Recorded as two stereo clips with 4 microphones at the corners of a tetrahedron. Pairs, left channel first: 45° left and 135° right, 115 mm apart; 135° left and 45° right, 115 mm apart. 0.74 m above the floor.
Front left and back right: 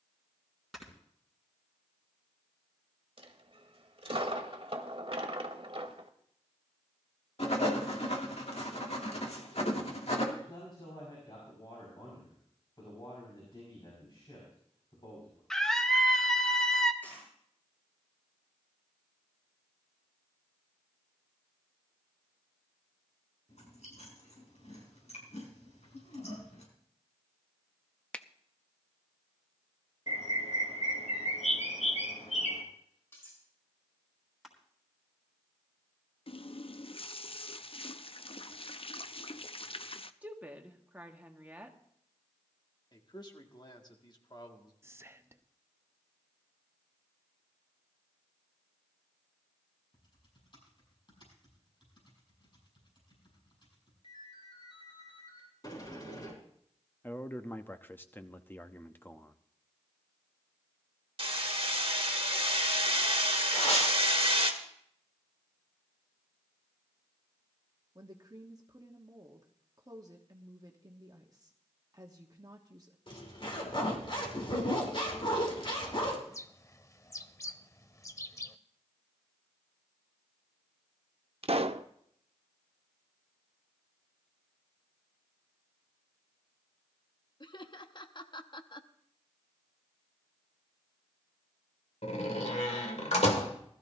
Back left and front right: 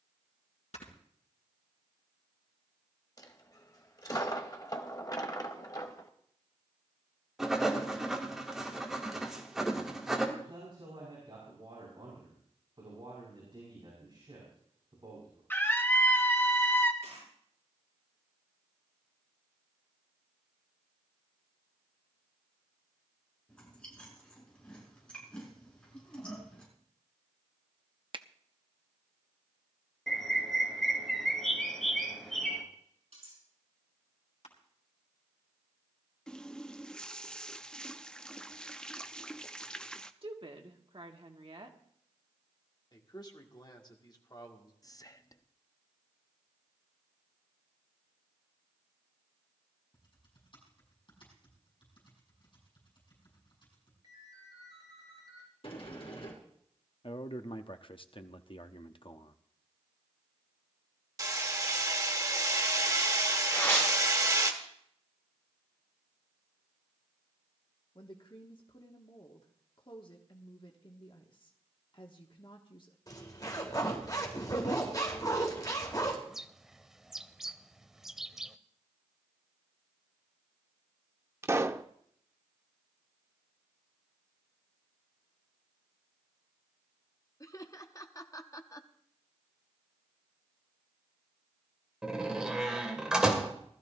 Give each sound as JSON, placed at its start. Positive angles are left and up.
{"t": 0.7, "sound": "snoring", "azimuth_deg": 135, "distance_m": 3.5}
{"t": 3.2, "sound": "a dropped coin", "azimuth_deg": -170, "distance_m": 1.1}
{"t": 7.4, "sound": "writing", "azimuth_deg": 40, "distance_m": 2.0}
{"t": 10.3, "sound": "a man speaking", "azimuth_deg": 0, "distance_m": 5.5}
{"t": 15.5, "sound": "a scream", "azimuth_deg": 125, "distance_m": 1.1}
{"t": 17.0, "sound": "a dropped coin", "azimuth_deg": -30, "distance_m": 7.5}
{"t": 23.5, "sound": "chewing", "azimuth_deg": 55, "distance_m": 6.0}
{"t": 28.1, "sound": "a finger snap", "azimuth_deg": -35, "distance_m": 0.5}
{"t": 30.1, "sound": "a bird", "azimuth_deg": 50, "distance_m": 2.5}
{"t": 33.1, "sound": "cutlery clinking", "azimuth_deg": -25, "distance_m": 5.0}
{"t": 34.4, "sound": "crushing", "azimuth_deg": 140, "distance_m": 3.5}
{"t": 36.3, "sound": "a running tap", "azimuth_deg": 55, "distance_m": 0.5}
{"t": 40.2, "sound": "a woman speaking", "azimuth_deg": -60, "distance_m": 1.5}
{"t": 42.9, "sound": "a man speaking", "azimuth_deg": 90, "distance_m": 1.9}
{"t": 44.8, "sound": "whispering", "azimuth_deg": 170, "distance_m": 0.7}
{"t": 49.9, "sound": "typing on a keyboard", "azimuth_deg": 90, "distance_m": 6.0}
{"t": 54.0, "sound": "a ringtone", "azimuth_deg": 5, "distance_m": 5.5}
{"t": 55.6, "sound": "a sliding door", "azimuth_deg": 100, "distance_m": 4.5}
{"t": 57.0, "sound": "a man speaking", "azimuth_deg": 115, "distance_m": 0.7}
{"t": 61.2, "sound": "hammering", "azimuth_deg": -100, "distance_m": 1.5}
{"t": 63.5, "sound": "tearing paper", "azimuth_deg": 65, "distance_m": 5.0}
{"t": 68.0, "sound": "a woman speaking", "azimuth_deg": 175, "distance_m": 1.2}
{"t": 73.1, "sound": "a zipper", "azimuth_deg": 80, "distance_m": 3.0}
{"t": 76.3, "sound": "a bird", "azimuth_deg": 40, "distance_m": 0.5}
{"t": 81.4, "sound": "a pop", "azimuth_deg": -110, "distance_m": 0.5}
{"t": 87.4, "sound": "laughter", "azimuth_deg": 80, "distance_m": 0.9}
{"t": 92.0, "sound": "a door slam", "azimuth_deg": 40, "distance_m": 2.5}